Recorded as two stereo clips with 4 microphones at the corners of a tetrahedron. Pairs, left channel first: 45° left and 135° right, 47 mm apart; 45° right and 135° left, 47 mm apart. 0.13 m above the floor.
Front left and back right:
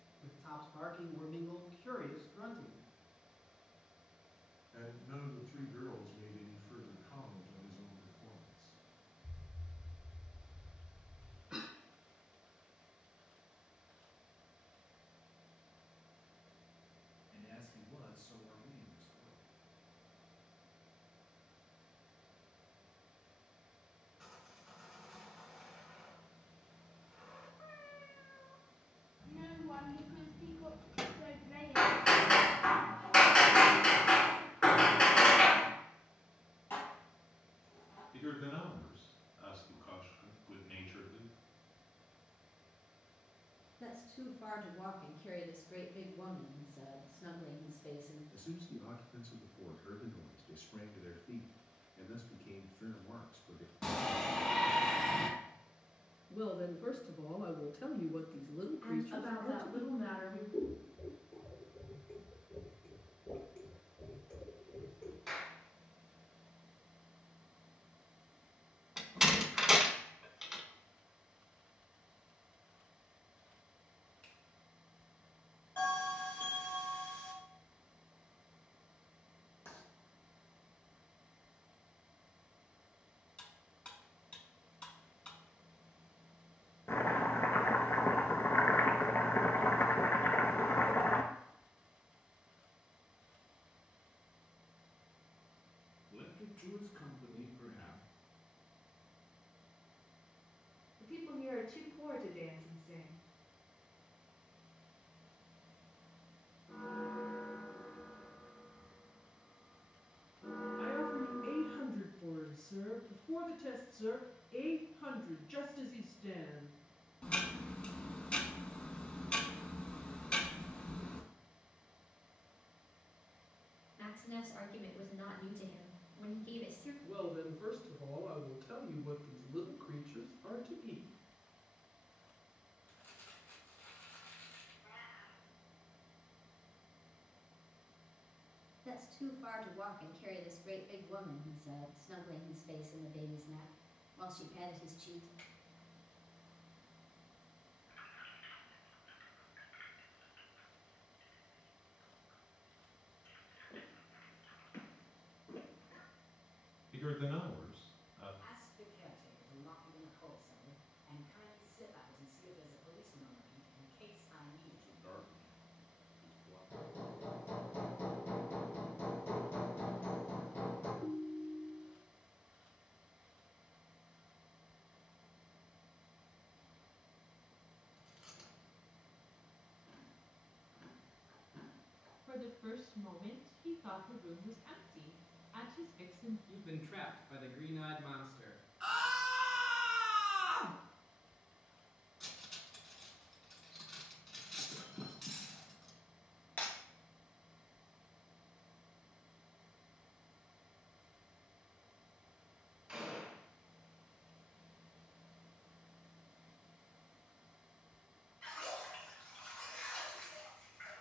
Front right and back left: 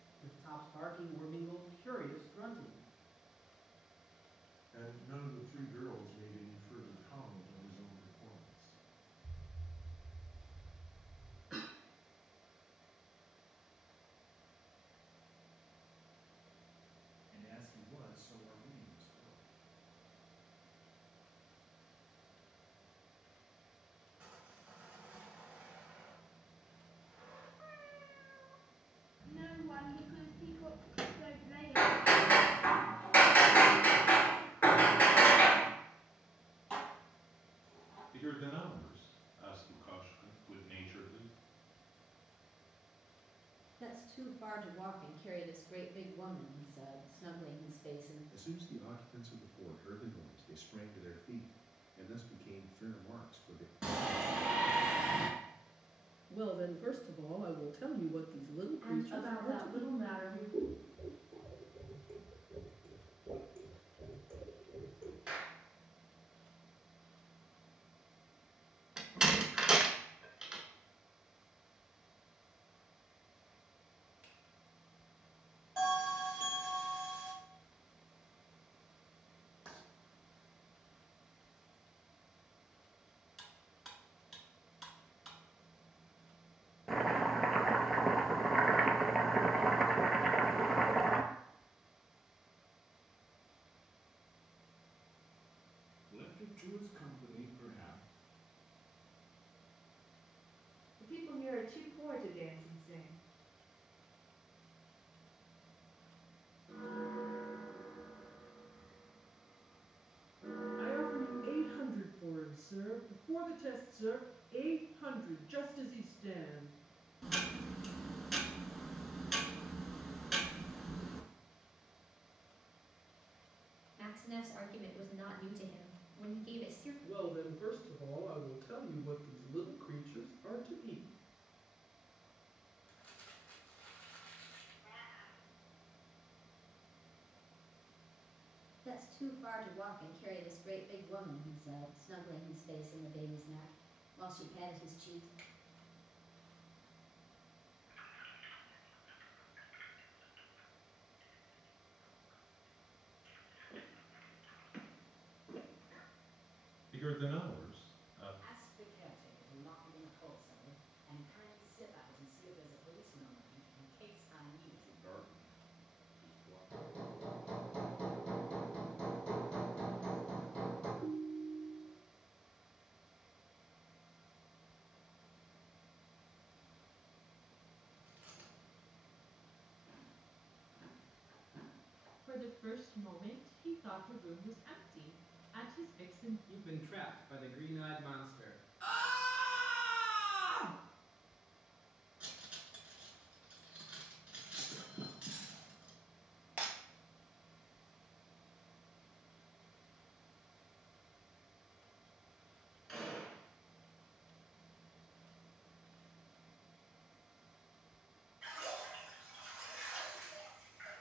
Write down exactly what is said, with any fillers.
With Top's barking were mingled curious grunting. And none of the three girls made any further comment on his own performance. And as he was, so Irene was thrilled. No one, because he got so playing. Bigger than ours? Asked Lukashka, good-naturedly. That's too far to walk and carry this great big woman, he said, snuggling his face in. As soon as the occupants of the fort heard the noise, they sprang to their feet, and thus became fair marks for the... Well, then, first of all, I will tell you what these little creatures and about are that little matter we... Elected to his company, perhaps. The people here are too poor to dance and sing. I offer you eight hundred for him, sir. Before the test, sir. Eight hundred, just as he stands. Maxineff's argument was not new to him. When he gave a ser- Well then, first of all, I will tell you what these little creatures are to eat. That's too far to walk and carry this great big woman, he said, snuggling his face in the baby's neck, while she patted his cheek. Bigger than ours? Uh, Ask the caretaker to lock it in a coal cellar, and kindly sit at it and see if there's a policeman on the beat in case I need to. Darby is what? For the first moment, he thought the room was empty, and his vixen... You've been trapped by the green-eyed monster. Ah!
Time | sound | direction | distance
0.2 | a man speaking | 20° right | 1.2 m
4.7 | a man speaking | 10° right | 1.9 m
9.2 | an explosion | 160° left | 0.9 m
11.5 | a cough | 155° right | 1.1 m
17.3 | a man speaking | 80° left | 1.9 m
24.2 | sawing | 145° left | 1.5 m
27.6 | a cat meowing | 55° left | 2 m
29.2 | a child speaking | 155° left | 0.6 m
31.8 | hammering | 15° right | 0.8 m
36.7 | dishes clattering | 25° left | 2 m
38.1 | a man speaking | straight ahead | 1.9 m
43.8 | a woman speaking | 20° left | 1.7 m
48.3 | a man speaking | 45° left | 1.5 m
53.8 | a shout | 95° left | 1.1 m
56.3 | a woman speaking | 50° left | 1.1 m
58.8 | a woman speaking | 85° left | 1.8 m
60.5 | scissors | 100° left | 0.9 m
65.3 | a clap | 110° left | 1.2 m
69.0 | a door slam | 165° left | 0.7 m
74.2 | a finger snap | 95° left | 1.6 m
75.8 | a bell | 55° left | 2 m
79.7 | writing | 30° left | 1.8 m
83.4 | cutlery clinking | 40° left | 0.8 m
86.9 | chopping | 45° left | 0.5 m
96.1 | a man speaking | 20° left | 2.0 m
101.0 | a woman speaking | 10° left | 1.1 m
106.7 | a bell | 90° left | 1.0 m
110.8 | a woman speaking | 50° left | 1.1 m
117.2 | ticking | 35° left | 0.5 m
124.0 | a woman speaking | 55° left | 2 m
127.0 | a woman speaking | 90° right | 1.2 m
132.9 | crumpling | 15° left | 1.3 m
134.8 | a cat meowing | 35° left | 1.5 m
138.8 | a woman speaking | 175° left | 1.5 m
145.4 | a finger snap | 65° left | 1.9 m
147.9 | keys jangling | 65° left | 1.6 m
153.7 | footsteps | 60° left | 2.0 m
156.9 | a man speaking | 135° right | 1.1 m
158.4 | a man speaking | 95° left | 1.5 m
164.7 | a man speaking | 75° left | 2 m
166.7 | hammering | 25° left | 2 m
171.0 | a ringtone | 135° left | 0.7 m
178.0 | chewing | 155° left | 1.3 m
182.3 | a woman speaking | 140° right | 1.1 m
186.5 | a man speaking | 85° left | 1.5 m
188.8 | a scream | 80° right | 1.5 m
192.2 | cutlery clinking | 120° left | 0.9 m
196.6 | breaking glass | 80° left | 1.0 m
202.9 | a gunshot | 125° right | 1.1 m
208.4 | a splash | 70° left | 1.4 m